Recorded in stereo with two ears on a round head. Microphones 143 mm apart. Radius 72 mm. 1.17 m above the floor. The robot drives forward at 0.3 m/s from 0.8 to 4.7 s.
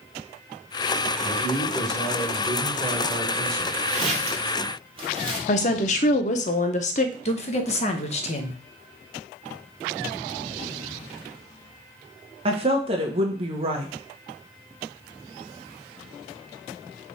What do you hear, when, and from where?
1.2 s a man speaking: 5° left (ahead or behind), 1.6 m
3.9 s footsteps: 50° right (ahead or behind), 1.7 m; by 5.4 s 30° right (ahead or behind), 1.9 m
5.5 s a woman speaking: 45° left (ahead or behind), 0.6 m
7.2 s a woman speaking: 40° left (ahead or behind), 0.8 m
12.4 s a woman speaking: 40° right (ahead or behind), 1.0 m